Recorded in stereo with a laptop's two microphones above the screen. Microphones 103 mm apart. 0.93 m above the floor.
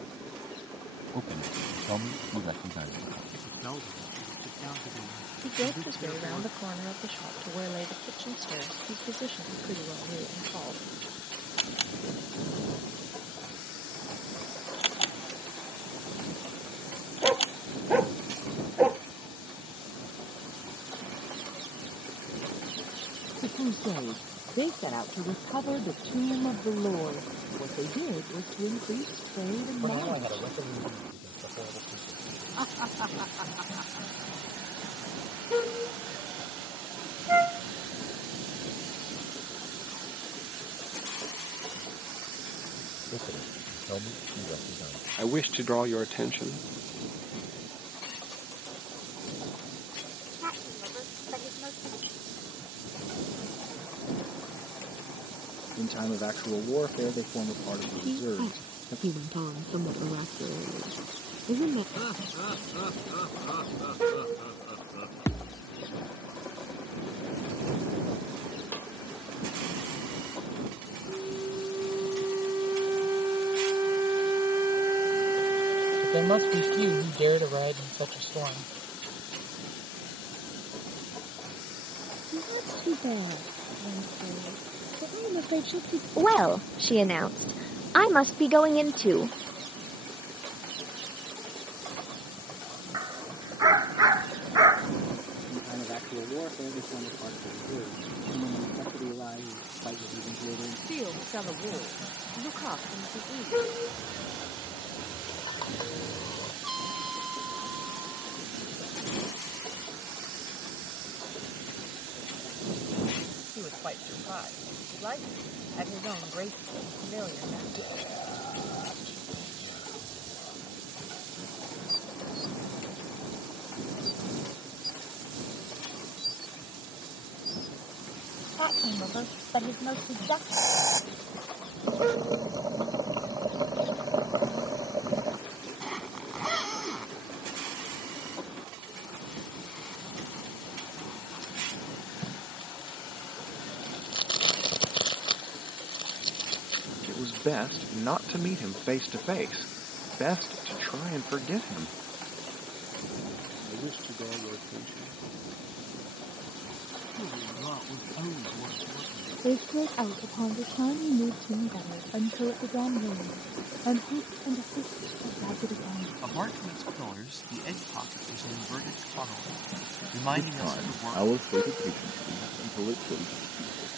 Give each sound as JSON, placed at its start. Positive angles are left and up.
{"t": 1.1, "sound": "a man speaking", "side_deg": -85}
{"t": 3.3, "sound": "a man speaking", "side_deg": 20}
{"t": 5.4, "sound": "a woman speaking", "side_deg": -10}
{"t": 11.6, "sound": "a camera shutter", "side_deg": 80}
{"t": 17.2, "sound": "a dog barking", "side_deg": -15}
{"t": 23.4, "sound": "a woman speaking", "side_deg": 50}
{"t": 29.8, "sound": "a man speaking", "side_deg": -80}
{"t": 32.6, "sound": "laughter", "side_deg": -45}
{"t": 37.3, "sound": "a flute", "side_deg": -20}
{"t": 43.1, "sound": "a man speaking", "side_deg": 70}
{"t": 45.2, "sound": "a man speaking", "side_deg": 15}
{"t": 50.4, "sound": "a woman speaking", "side_deg": -25}
{"t": 52.0, "sound": "cutlery clinking", "side_deg": -15}
{"t": 55.8, "sound": "a man speaking", "side_deg": 45}
{"t": 58.0, "sound": "a woman speaking", "side_deg": -85}
{"t": 61.9, "sound": "laughter", "side_deg": 60}
{"t": 65.3, "sound": "a thud", "side_deg": 30}
{"t": 68.7, "sound": "a snare drum", "side_deg": 15}
{"t": 71.1, "sound": "a flute", "side_deg": -25}
{"t": 76.0, "sound": "a woman speaking", "side_deg": -80}
{"t": 82.3, "sound": "a woman speaking", "side_deg": -75}
{"t": 86.2, "sound": "a woman speaking", "side_deg": 10}
{"t": 92.9, "sound": "a dog barking", "side_deg": -40}
{"t": 95.5, "sound": "a man speaking", "side_deg": 25}
{"t": 100.9, "sound": "a woman speaking", "side_deg": 10}
{"t": 103.9, "sound": "a microwave", "side_deg": 50}
{"t": 106.6, "sound": "a trumpet", "side_deg": -10}
{"t": 113.5, "sound": "a woman speaking", "side_deg": -15}
{"t": 117.7, "sound": "whispering", "side_deg": 60}
{"t": 121.9, "sound": "dishes clattering", "side_deg": -45}
{"t": 128.6, "sound": "a woman speaking", "side_deg": 55}
{"t": 130.5, "sound": "a hiss", "side_deg": -35}
{"t": 131.9, "sound": "boiling", "side_deg": -40}
{"t": 135.8, "sound": "a zipper", "side_deg": 10}
{"t": 142.2, "sound": "tape being pulled", "side_deg": 65}
{"t": 147.1, "sound": "a man speaking", "side_deg": -10}
{"t": 153.7, "sound": "a man speaking", "side_deg": -50}
{"t": 157.2, "sound": "a man speaking", "side_deg": 70}
{"t": 159.4, "sound": "a woman speaking", "side_deg": 50}
{"t": 166.2, "sound": "a man speaking", "side_deg": 0}
{"t": 170.3, "sound": "a man speaking", "side_deg": -30}